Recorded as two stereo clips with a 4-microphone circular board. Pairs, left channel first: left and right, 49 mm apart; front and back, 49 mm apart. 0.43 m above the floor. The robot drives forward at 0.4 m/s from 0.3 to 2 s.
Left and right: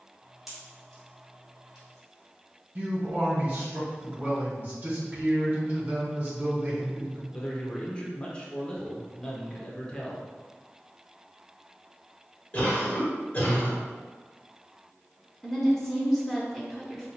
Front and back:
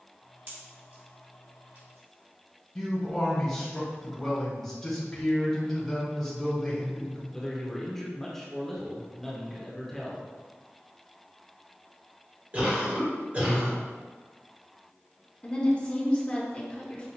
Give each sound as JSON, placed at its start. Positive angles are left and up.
{"t": 0.5, "sound": "a pop", "azimuth_deg": -175, "distance_m": 1.8}
{"t": 2.8, "sound": "a man speaking", "azimuth_deg": -70, "distance_m": 1.2}
{"t": 7.3, "sound": "a man speaking", "azimuth_deg": 70, "distance_m": 0.7}
{"t": 12.5, "sound": "a cough", "azimuth_deg": 135, "distance_m": 1.6}
{"t": 15.4, "sound": "a woman speaking", "azimuth_deg": 15, "distance_m": 0.8}